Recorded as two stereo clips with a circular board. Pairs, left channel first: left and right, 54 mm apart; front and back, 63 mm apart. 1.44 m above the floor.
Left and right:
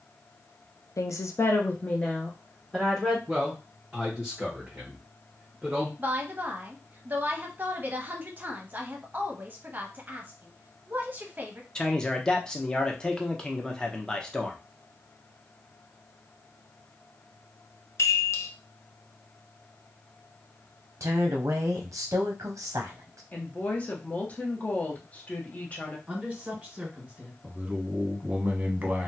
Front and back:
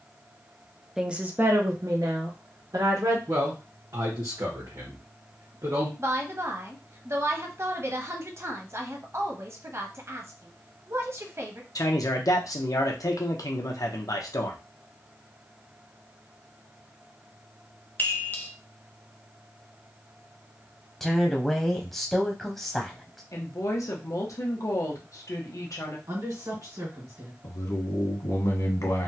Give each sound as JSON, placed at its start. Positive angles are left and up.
{"t": 1.0, "sound": "a woman speaking", "azimuth_deg": 95, "distance_m": 0.5}
{"t": 3.3, "sound": "a man speaking", "azimuth_deg": -175, "distance_m": 1.0}
{"t": 6.0, "sound": "a woman speaking", "azimuth_deg": -140, "distance_m": 0.8}
{"t": 11.8, "sound": "a man speaking", "azimuth_deg": 15, "distance_m": 0.7}
{"t": 18.0, "sound": "a chime", "azimuth_deg": 60, "distance_m": 0.6}
{"t": 21.0, "sound": "a woman speaking", "azimuth_deg": -85, "distance_m": 0.5}
{"t": 23.3, "sound": "a woman speaking", "azimuth_deg": 30, "distance_m": 0.9}
{"t": 26.1, "sound": "a woman speaking", "azimuth_deg": -165, "distance_m": 1.5}
{"t": 27.4, "sound": "a man speaking", "azimuth_deg": -25, "distance_m": 1.1}